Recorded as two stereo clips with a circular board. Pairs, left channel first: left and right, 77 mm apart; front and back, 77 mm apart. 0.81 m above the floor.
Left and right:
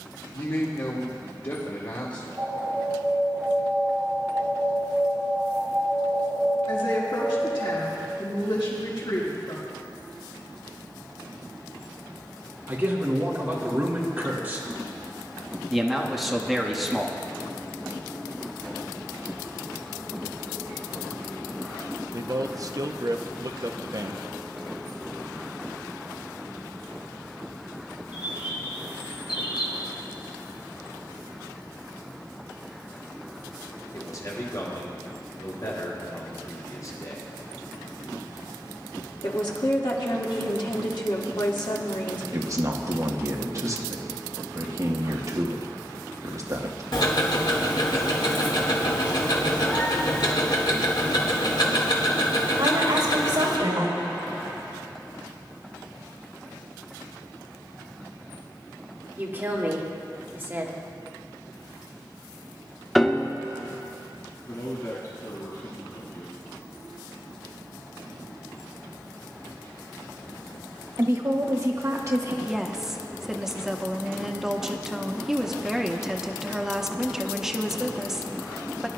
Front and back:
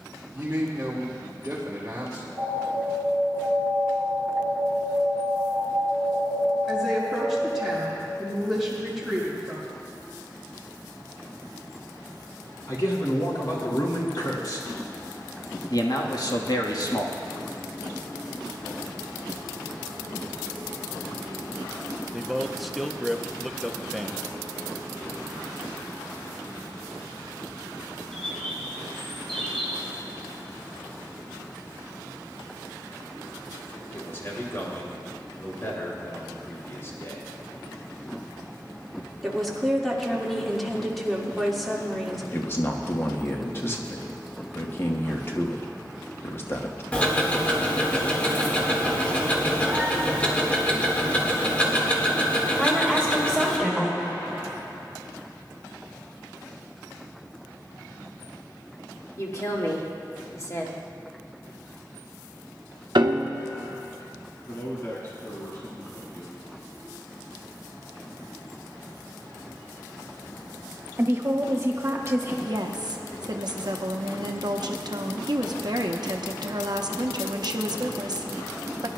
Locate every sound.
0.3 s a man speaking: 115° left, 2 m
2.4 s an alarm: 25° right, 4 m
6.7 s a woman speaking: 95° left, 4.5 m
12.7 s a man speaking: 25° right, 2.5 m
15.7 s a man speaking: straight ahead, 1.2 m
22.1 s a man speaking: 90° right, 0.6 m
28.1 s a bird: 85° left, 1.3 m
33.9 s a man speaking: 55° left, 2.5 m
39.2 s a woman speaking: 90° left, 1.9 m
42.3 s a man speaking: 55° right, 1.2 m
46.9 s ticking: 70° left, 1.8 m
52.6 s a woman speaking: 80° right, 2.5 m
59.2 s a woman speaking: 35° right, 1.4 m
63.0 s a piano: 175° left, 0.8 m
64.5 s a man speaking: 50° left, 1.6 m
71.0 s a woman speaking: 135° right, 1.2 m
72.5 s a woman speaking: 175° right, 0.8 m